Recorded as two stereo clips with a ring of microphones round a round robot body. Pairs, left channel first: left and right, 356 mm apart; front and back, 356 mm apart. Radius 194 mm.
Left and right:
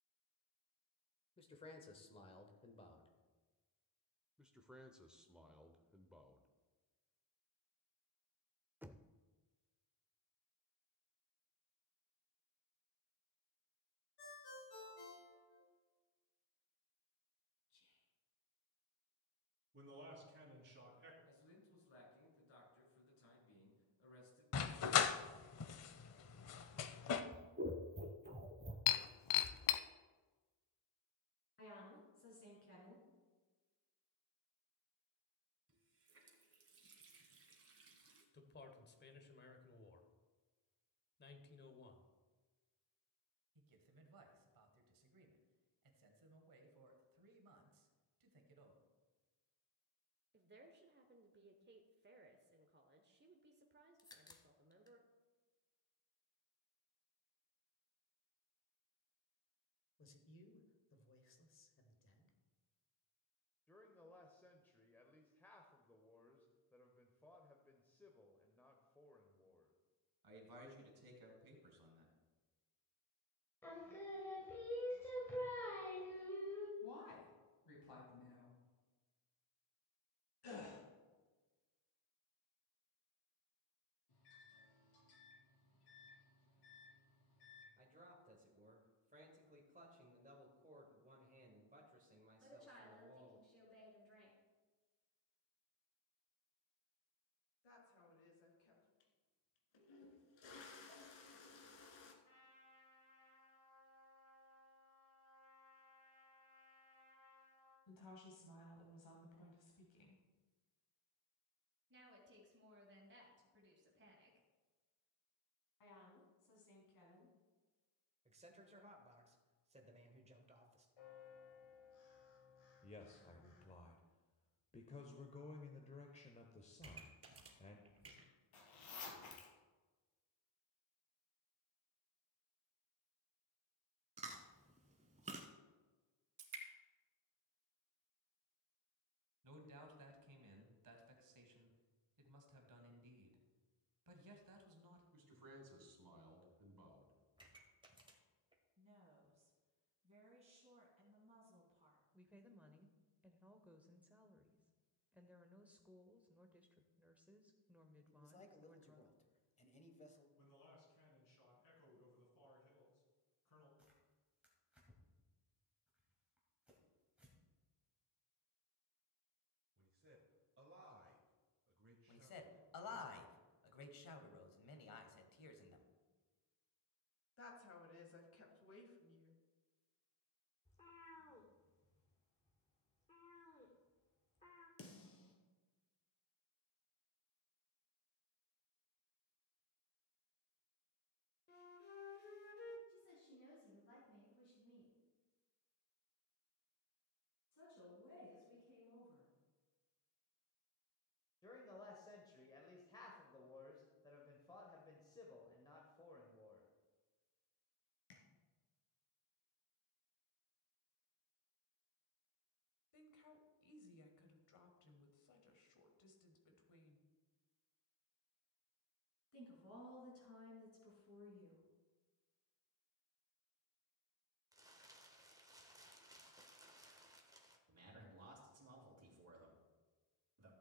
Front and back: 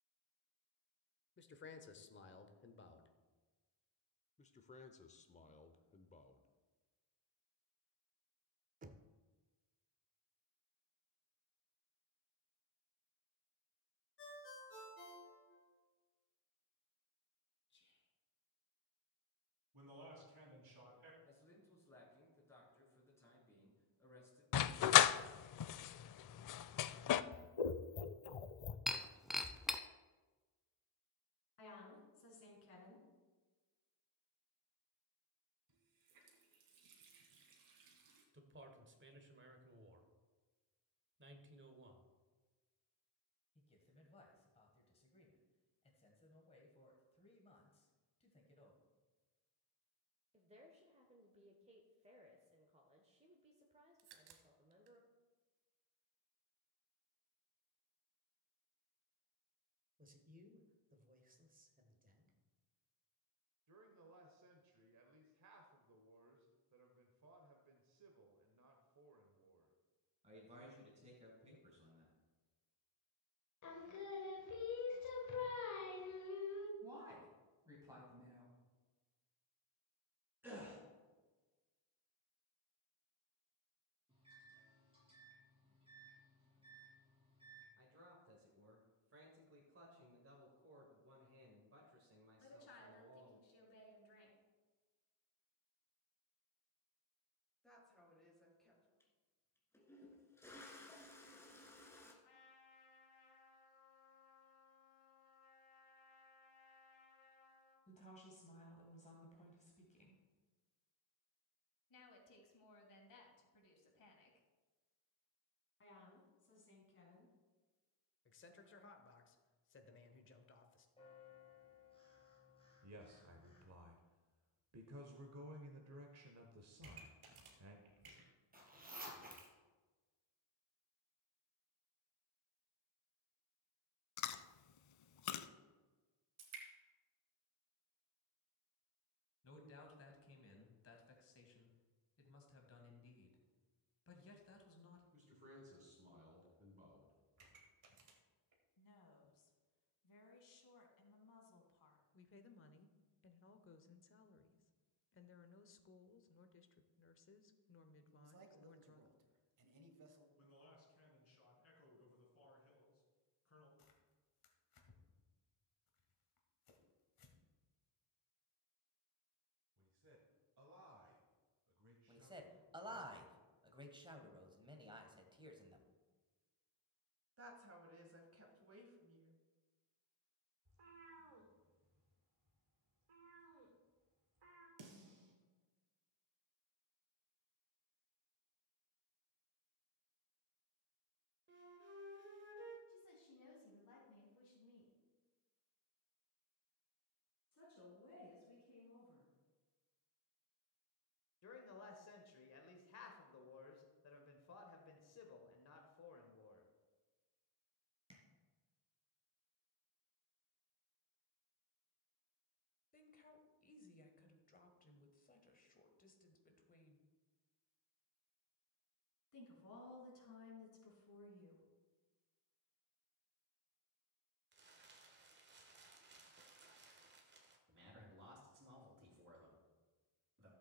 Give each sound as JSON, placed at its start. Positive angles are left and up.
{"t": 1.4, "sound": "a man speaking", "azimuth_deg": 25, "distance_m": 1.0}
{"t": 4.4, "sound": "a man speaking", "azimuth_deg": -5, "distance_m": 0.8}
{"t": 8.8, "sound": "knocking", "azimuth_deg": -165, "distance_m": 0.5}
{"t": 14.2, "sound": "a ringtone", "azimuth_deg": 55, "distance_m": 4.0}
{"t": 17.7, "sound": "whispering", "azimuth_deg": 55, "distance_m": 3.0}
{"t": 19.7, "sound": "a man speaking", "azimuth_deg": -140, "distance_m": 2.5}
{"t": 21.2, "sound": "a man speaking", "azimuth_deg": 85, "distance_m": 5.0}
{"t": 24.5, "sound": "a dog barking", "azimuth_deg": 40, "distance_m": 0.5}
{"t": 27.3, "sound": "scissors", "azimuth_deg": -25, "distance_m": 0.6}
{"t": 28.9, "sound": "breaking glass", "azimuth_deg": 90, "distance_m": 0.9}
{"t": 31.6, "sound": "a woman speaking", "azimuth_deg": 25, "distance_m": 4.0}
{"t": 35.7, "sound": "a running tap", "azimuth_deg": -140, "distance_m": 2.0}
{"t": 38.3, "sound": "a man speaking", "azimuth_deg": 140, "distance_m": 1.6}
{"t": 43.5, "sound": "a man speaking", "azimuth_deg": -70, "distance_m": 1.7}
{"t": 50.3, "sound": "a woman speaking", "azimuth_deg": -120, "distance_m": 1.0}
{"t": 54.0, "sound": "a crack", "azimuth_deg": 170, "distance_m": 1.4}
{"t": 60.0, "sound": "a man speaking", "azimuth_deg": 125, "distance_m": 1.7}
{"t": 63.7, "sound": "a man speaking", "azimuth_deg": 175, "distance_m": 1.2}
{"t": 70.2, "sound": "a man speaking", "azimuth_deg": -105, "distance_m": 3.0}
{"t": 73.6, "sound": "singing", "azimuth_deg": 10, "distance_m": 1.6}
{"t": 76.8, "sound": "a woman speaking", "azimuth_deg": 100, "distance_m": 3.0}
{"t": 80.4, "sound": "a gasp", "azimuth_deg": 95, "distance_m": 4.5}
{"t": 84.1, "sound": "a microwave", "azimuth_deg": 105, "distance_m": 5.5}
{"t": 87.8, "sound": "a man speaking", "azimuth_deg": -150, "distance_m": 1.8}
{"t": 92.4, "sound": "a woman speaking", "azimuth_deg": 0, "distance_m": 5.0}
{"t": 97.6, "sound": "a woman speaking", "azimuth_deg": 90, "distance_m": 5.5}
{"t": 99.0, "sound": "a toilet flushing", "azimuth_deg": 85, "distance_m": 2.0}
{"t": 102.2, "sound": "a trumpet", "azimuth_deg": 15, "distance_m": 4.0}
{"t": 107.9, "sound": "a woman speaking", "azimuth_deg": 70, "distance_m": 2.0}
{"t": 111.9, "sound": "a woman speaking", "azimuth_deg": -30, "distance_m": 2.5}
{"t": 115.8, "sound": "a woman speaking", "azimuth_deg": 55, "distance_m": 4.0}
{"t": 118.2, "sound": "a man speaking", "azimuth_deg": -30, "distance_m": 1.2}
{"t": 121.0, "sound": "a bell", "azimuth_deg": 75, "distance_m": 3.0}
{"t": 122.8, "sound": "a man speaking", "azimuth_deg": 155, "distance_m": 1.1}
{"t": 126.8, "sound": "a pop", "azimuth_deg": -140, "distance_m": 2.5}
{"t": 128.5, "sound": "a zipper", "azimuth_deg": 115, "distance_m": 2.5}
{"t": 134.2, "sound": "chewing", "azimuth_deg": -15, "distance_m": 0.7}
{"t": 136.4, "sound": "dripping", "azimuth_deg": -125, "distance_m": 3.0}
{"t": 139.4, "sound": "a man speaking", "azimuth_deg": -55, "distance_m": 1.9}
{"t": 145.1, "sound": "a man speaking", "azimuth_deg": -110, "distance_m": 3.0}
{"t": 147.4, "sound": "a pop", "azimuth_deg": -165, "distance_m": 2.0}
{"t": 148.8, "sound": "a woman speaking", "azimuth_deg": -15, "distance_m": 2.5}
{"t": 152.1, "sound": "a woman speaking", "azimuth_deg": -5, "distance_m": 0.9}
{"t": 158.1, "sound": "a man speaking", "azimuth_deg": 160, "distance_m": 1.7}
{"t": 160.4, "sound": "a man speaking", "azimuth_deg": 50, "distance_m": 5.0}
{"t": 163.8, "sound": "tearing paper", "azimuth_deg": -5, "distance_m": 1.8}
{"t": 169.8, "sound": "a man speaking", "azimuth_deg": -140, "distance_m": 1.7}
{"t": 172.1, "sound": "a man speaking", "azimuth_deg": 105, "distance_m": 1.8}
{"t": 177.4, "sound": "a woman speaking", "azimuth_deg": 135, "distance_m": 2.5}
{"t": 180.7, "sound": "a cat meowing", "azimuth_deg": 160, "distance_m": 3.0}
{"t": 184.8, "sound": "a snare drum", "azimuth_deg": 145, "distance_m": 2.5}
{"t": 191.5, "sound": "a flute", "azimuth_deg": 140, "distance_m": 1.9}
{"t": 192.9, "sound": "a woman speaking", "azimuth_deg": 30, "distance_m": 3.0}
{"t": 197.5, "sound": "a woman speaking", "azimuth_deg": 45, "distance_m": 4.5}
{"t": 201.4, "sound": "a man speaking", "azimuth_deg": 15, "distance_m": 1.4}
{"t": 208.1, "sound": "tapping", "azimuth_deg": 105, "distance_m": 3.0}
{"t": 212.9, "sound": "a woman speaking", "azimuth_deg": 65, "distance_m": 1.8}
{"t": 219.3, "sound": "a woman speaking", "azimuth_deg": 35, "distance_m": 4.5}
{"t": 224.5, "sound": "crumpling", "azimuth_deg": -160, "distance_m": 1.4}
{"t": 227.7, "sound": "a man speaking", "azimuth_deg": -125, "distance_m": 3.0}